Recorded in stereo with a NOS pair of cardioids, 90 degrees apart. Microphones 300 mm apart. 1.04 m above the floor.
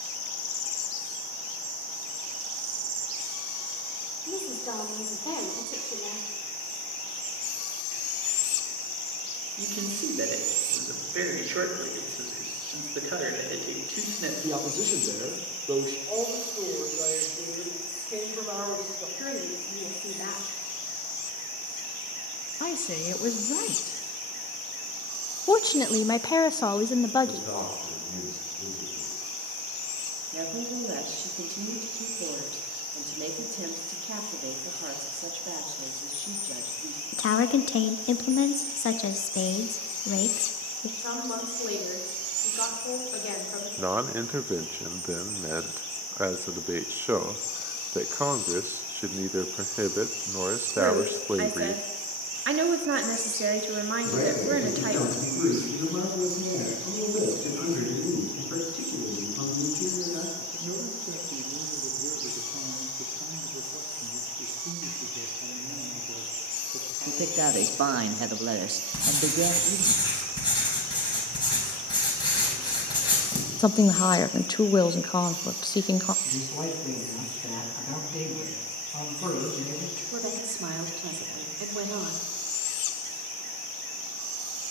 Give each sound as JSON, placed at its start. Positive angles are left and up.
{"t": 4.3, "sound": "a woman speaking", "azimuth_deg": 15, "distance_m": 4.0}
{"t": 9.6, "sound": "a man speaking", "azimuth_deg": -50, "distance_m": 3.5}
{"t": 14.4, "sound": "a man speaking", "azimuth_deg": -15, "distance_m": 3.5}
{"t": 16.1, "sound": "a woman speaking", "azimuth_deg": -5, "distance_m": 5.5}
{"t": 19.2, "sound": "a woman speaking", "azimuth_deg": 35, "distance_m": 3.0}
{"t": 22.6, "sound": "a woman speaking", "azimuth_deg": 30, "distance_m": 1.2}
{"t": 25.5, "sound": "a woman speaking", "azimuth_deg": 15, "distance_m": 0.5}
{"t": 27.3, "sound": "a man speaking", "azimuth_deg": 40, "distance_m": 6.5}
{"t": 30.3, "sound": "a woman speaking", "azimuth_deg": -45, "distance_m": 2.5}
{"t": 37.1, "sound": "a woman speaking", "azimuth_deg": 45, "distance_m": 1.1}
{"t": 41.0, "sound": "a woman speaking", "azimuth_deg": 60, "distance_m": 3.5}
{"t": 43.8, "sound": "a man speaking", "azimuth_deg": -10, "distance_m": 0.7}
{"t": 50.8, "sound": "a woman speaking", "azimuth_deg": -45, "distance_m": 1.9}
{"t": 54.0, "sound": "a man speaking", "azimuth_deg": 65, "distance_m": 8.5}
{"t": 60.5, "sound": "a man speaking", "azimuth_deg": -40, "distance_m": 2.0}
{"t": 67.1, "sound": "a man speaking", "azimuth_deg": -50, "distance_m": 1.0}
{"t": 68.9, "sound": "writing", "azimuth_deg": 15, "distance_m": 6.5}
{"t": 73.6, "sound": "a woman speaking", "azimuth_deg": 15, "distance_m": 0.7}
{"t": 76.2, "sound": "a man speaking", "azimuth_deg": 25, "distance_m": 9.0}
{"t": 80.1, "sound": "a woman speaking", "azimuth_deg": -65, "distance_m": 2.5}